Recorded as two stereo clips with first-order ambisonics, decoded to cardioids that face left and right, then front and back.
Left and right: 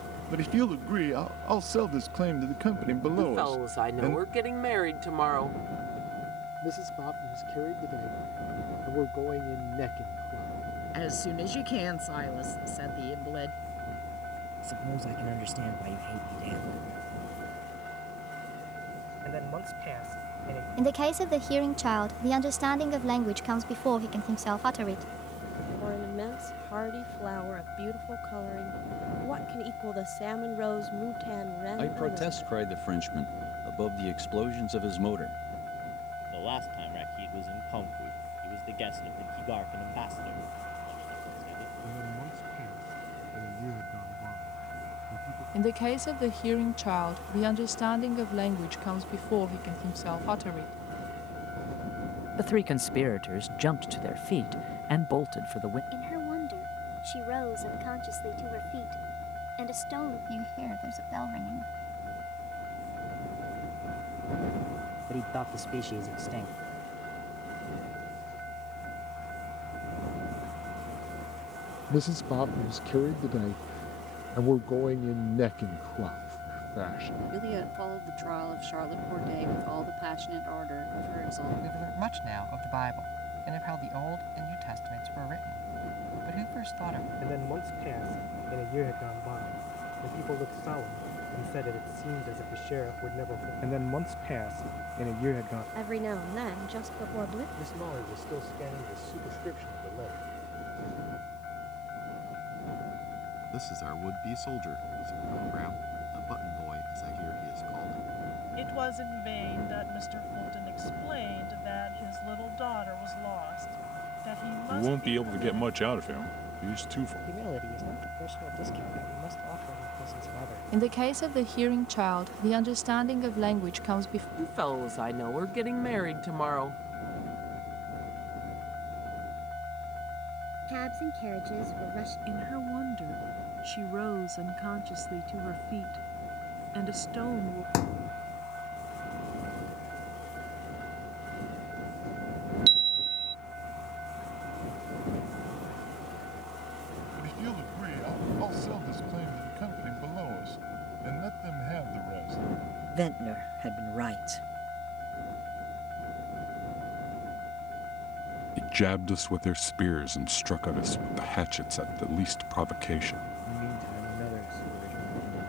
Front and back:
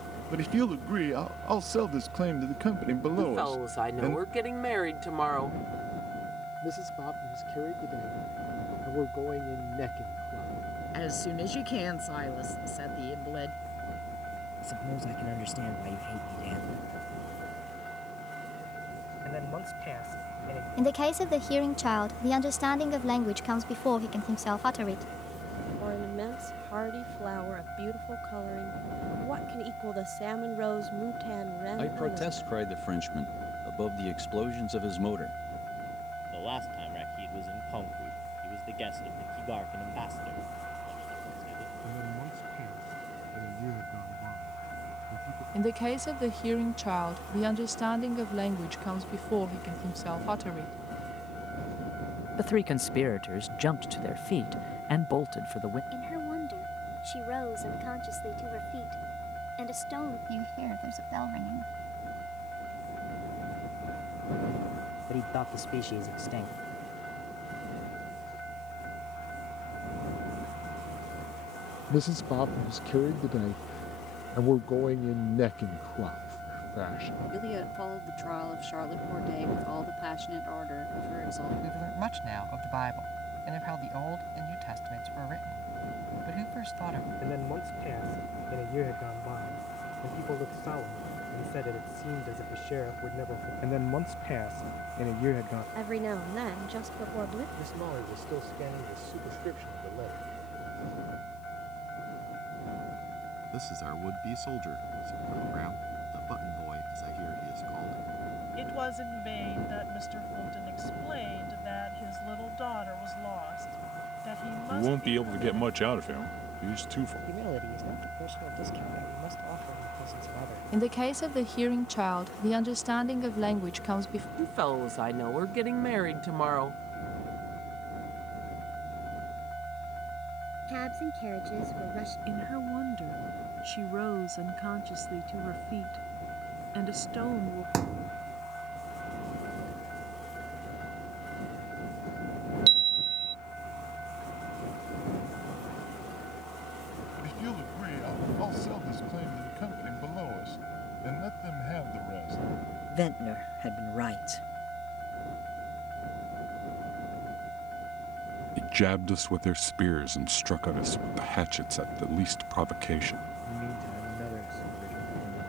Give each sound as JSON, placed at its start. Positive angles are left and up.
{"t": 0.3, "sound": "a man speaking", "azimuth_deg": -120}
{"t": 3.2, "sound": "a woman speaking", "azimuth_deg": -100}
{"t": 6.6, "sound": "a man speaking", "azimuth_deg": 70}
{"t": 10.9, "sound": "a woman speaking", "azimuth_deg": 55}
{"t": 14.6, "sound": "a man speaking", "azimuth_deg": -65}
{"t": 19.2, "sound": "a man speaking", "azimuth_deg": -65}
{"t": 20.8, "sound": "a woman speaking", "azimuth_deg": -60}
{"t": 25.8, "sound": "a woman speaking", "azimuth_deg": 140}
{"t": 31.8, "sound": "a man speaking", "azimuth_deg": 65}
{"t": 36.3, "sound": "a man speaking", "azimuth_deg": 90}
{"t": 41.8, "sound": "a man speaking", "azimuth_deg": -155}
{"t": 45.5, "sound": "a woman speaking", "azimuth_deg": 95}
{"t": 52.4, "sound": "a man speaking", "azimuth_deg": 50}
{"t": 55.9, "sound": "a woman speaking", "azimuth_deg": 70}
{"t": 60.3, "sound": "a woman speaking", "azimuth_deg": 175}
{"t": 65.1, "sound": "a man speaking", "azimuth_deg": -5}
{"t": 71.9, "sound": "a man speaking", "azimuth_deg": 40}
{"t": 77.3, "sound": "a woman speaking", "azimuth_deg": -70}
{"t": 81.6, "sound": "a man speaking", "azimuth_deg": -125}
{"t": 87.2, "sound": "a man speaking", "azimuth_deg": 50}
{"t": 93.6, "sound": "a man speaking", "azimuth_deg": 15}
{"t": 95.8, "sound": "a woman speaking", "azimuth_deg": -140}
{"t": 97.6, "sound": "a man speaking", "azimuth_deg": -175}
{"t": 103.5, "sound": "a man speaking", "azimuth_deg": 145}
{"t": 108.6, "sound": "a woman speaking", "azimuth_deg": 70}
{"t": 114.7, "sound": "a man speaking", "azimuth_deg": -150}
{"t": 117.3, "sound": "a man speaking", "azimuth_deg": 170}
{"t": 120.7, "sound": "a woman speaking", "azimuth_deg": -90}
{"t": 124.4, "sound": "a woman speaking", "azimuth_deg": -175}
{"t": 130.7, "sound": "a woman speaking", "azimuth_deg": -125}
{"t": 132.3, "sound": "a woman speaking", "azimuth_deg": -145}
{"t": 137.7, "sound": "a thud", "azimuth_deg": 120}
{"t": 142.7, "sound": "a chime", "azimuth_deg": -140}
{"t": 147.2, "sound": "a man speaking", "azimuth_deg": -50}
{"t": 152.9, "sound": "a man speaking", "azimuth_deg": -30}
{"t": 158.6, "sound": "a man speaking", "azimuth_deg": 150}
{"t": 163.4, "sound": "a man speaking", "azimuth_deg": 85}